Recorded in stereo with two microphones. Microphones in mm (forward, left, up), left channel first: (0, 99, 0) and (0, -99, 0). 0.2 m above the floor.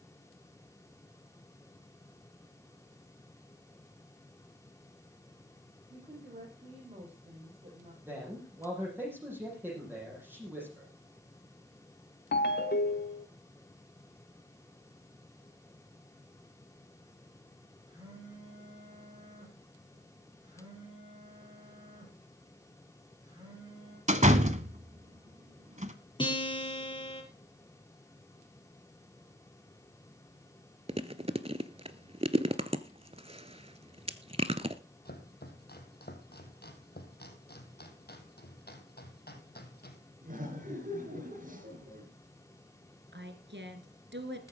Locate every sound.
5.9 s a woman speaking: 30° right (ahead or behind), 6.5 m
8.0 s a man speaking: 10° right (ahead or behind), 9 m
12.3 s a ringtone: 55° left (ahead or behind), 0.7 m
17.9 s a phone buzzing: 20° right (ahead or behind), 6.5 m
24.1 s a door slam: 40° right (ahead or behind), 1.2 m
26.2 s a guitar: 25° left (ahead or behind), 4 m
30.9 s chewing: 30° right (ahead or behind), 0.7 m
35.0 s chopping: 55° left (ahead or behind), 2.5 m
40.2 s laughter: 45° right (ahead or behind), 3.5 m
43.1 s a woman speaking: 65° right (ahead or behind), 2.5 m